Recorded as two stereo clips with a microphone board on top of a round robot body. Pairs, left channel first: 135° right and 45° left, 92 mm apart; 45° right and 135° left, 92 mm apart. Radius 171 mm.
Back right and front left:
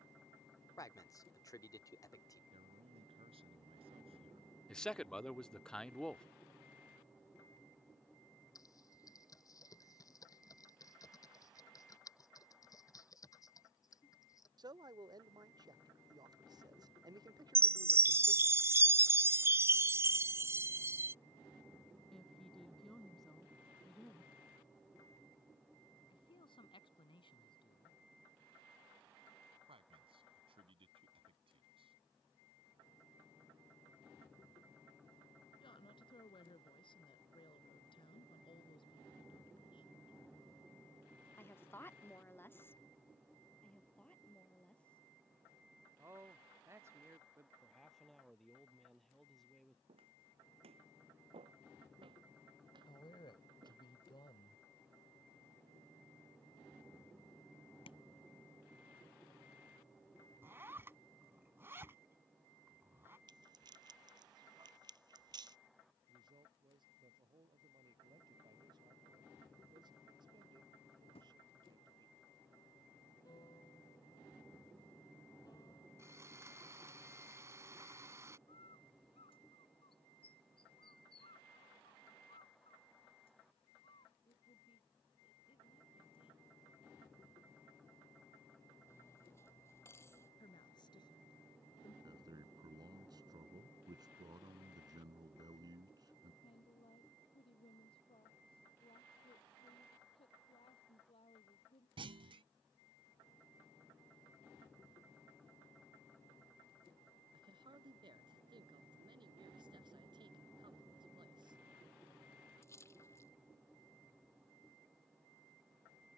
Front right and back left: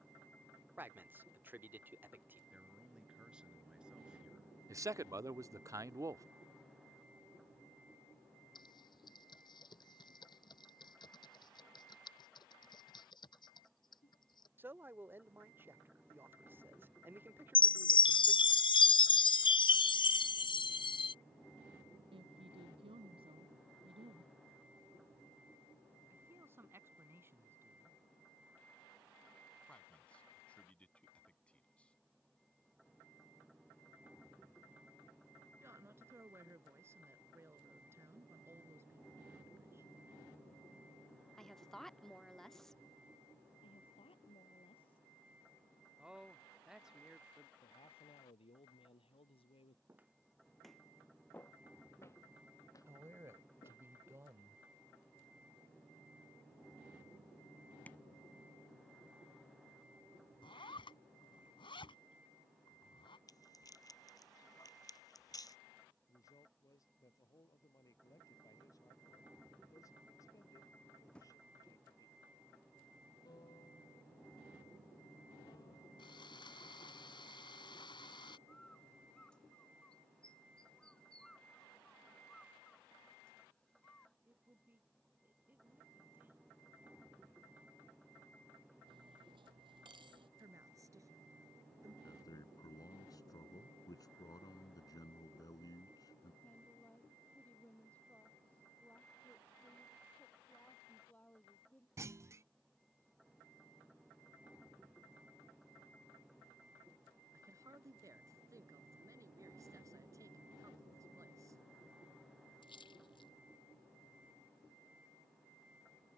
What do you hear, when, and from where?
0.8 s a man speaking: 165° right
2.5 s a man speaking: 55° left
4.7 s a man speaking: 150° left
8.6 s typing on a keyboard: 80° right
14.6 s a man speaking: 75° left
17.6 s a chime: 20° right
22.1 s a woman speaking: 140° left
26.1 s a man speaking: 160° right
29.7 s a man speaking: 30° left
35.6 s a woman speaking: 165° right
41.4 s a woman speaking: 125° right
43.6 s a woman speaking: 55° right
46.0 s a man speaking: 60° left
47.6 s a man speaking: 45° right
49.9 s footsteps: 65° left; by 53.8 s straight ahead
52.9 s a man speaking: 165° right
57.9 s tapping: 115° right
60.4 s a zipper: 20° right
63.3 s a rattle: 5° left
66.1 s a man speaking: 5° left
71.1 s a drawer: 125° right
73.2 s a piano: 90° right
76.0 s sawing: 15° right
78.5 s a bird: 125° right
84.2 s a woman speaking: 155° right
88.9 s cutlery clinking: 165° left
90.4 s a woman speaking: 170° right
92.0 s a man speaking: straight ahead
96.4 s a woman speaking: 120° right
102.0 s a clunk: 75° left
107.3 s a man speaking: 80° left
112.6 s a splash: 75° right